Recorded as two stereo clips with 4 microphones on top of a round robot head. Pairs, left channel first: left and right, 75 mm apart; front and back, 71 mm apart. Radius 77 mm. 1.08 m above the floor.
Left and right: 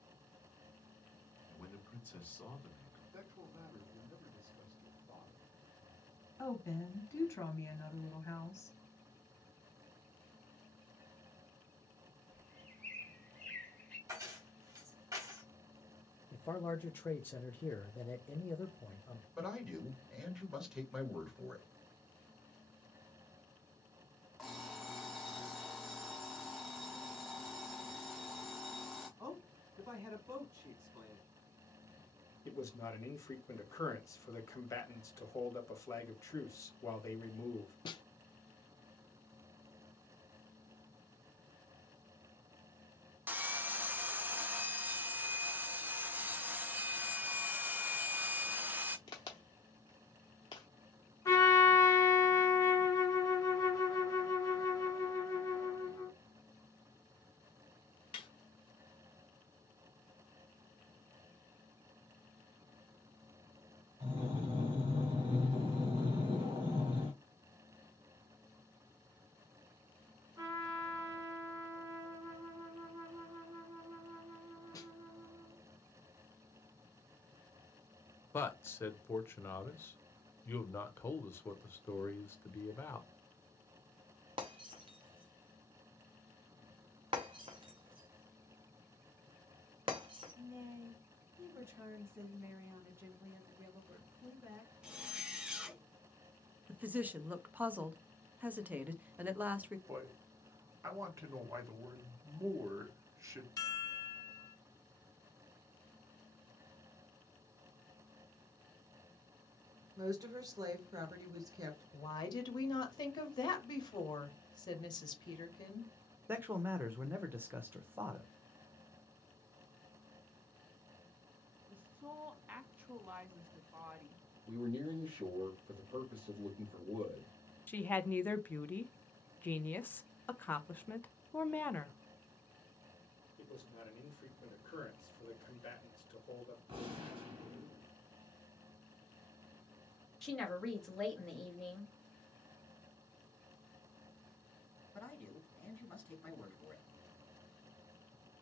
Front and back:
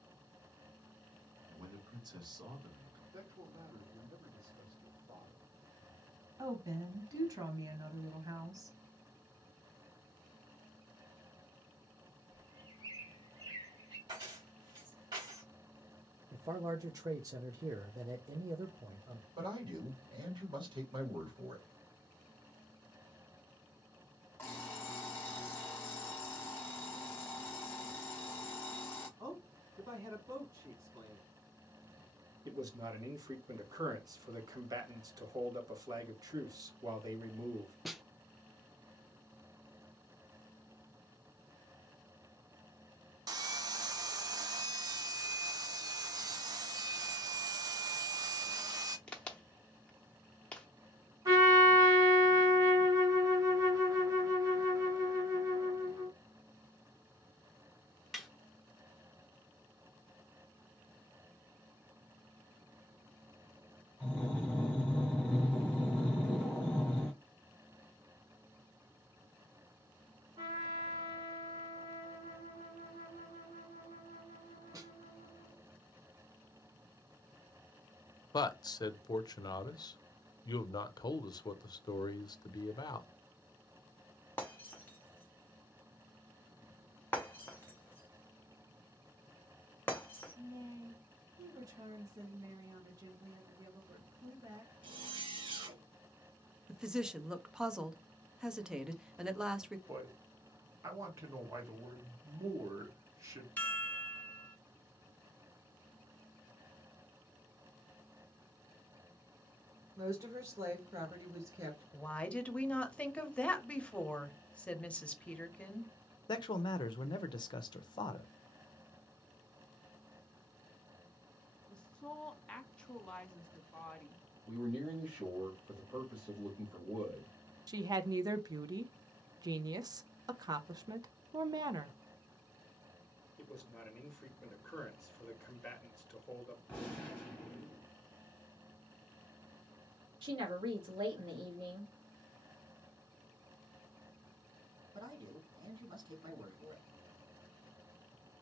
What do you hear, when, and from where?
1.5 s a man speaking: 160° left, 2 m
3.1 s a man speaking: 145° right, 1.9 m
6.4 s a woman speaking: 145° left, 1.8 m
12.3 s a bird: 165° left, 2 m
14.1 s keys jangling: 140° right, 2 m
16.3 s a man speaking: 150° left, 0.6 m
19.4 s a man speaking: 170° right, 2 m
24.4 s an alarm clock: straight ahead, 0.6 m
29.2 s a man speaking: 145° right, 2.5 m
32.5 s a man speaking: 140° left, 1.5 m
37.9 s a snare drum: 90° left, 0.7 m
43.3 s sawing: 155° right, 0.7 m
49.1 s a crack: 65° left, 0.7 m
51.2 s a trumpet: 140° left, 1.0 m
58.1 s a snare drum: 85° left, 0.9 m
64.0 s breathing: 80° right, 1.3 m
70.4 s a trumpet: 135° right, 1.6 m
74.7 s a snare drum: 135° left, 1.0 m
78.3 s a man speaking: 30° left, 0.6 m
84.4 s breaking glass: 75° right, 0.5 m
90.4 s a woman speaking: 145° right, 1.6 m
94.8 s a zipper: 170° right, 0.9 m
96.7 s a woman speaking: 115° right, 0.6 m
99.9 s a man speaking: 135° right, 1.5 m
103.6 s a chime: 60° left, 0.8 m
110.0 s a woman speaking: 130° right, 1.6 m
111.9 s a woman speaking: 70° left, 1.0 m
116.3 s a man speaking: 25° right, 0.6 m
121.7 s a woman speaking: 60° right, 0.6 m
124.5 s a man speaking: 110° right, 1.4 m
127.7 s a woman speaking: 155° left, 0.6 m
133.4 s a man speaking: 80° left, 1.0 m
136.7 s a gunshot: 80° right, 1.2 m
140.2 s a woman speaking: 175° left, 1.6 m
144.9 s a man speaking: 160° left, 2.5 m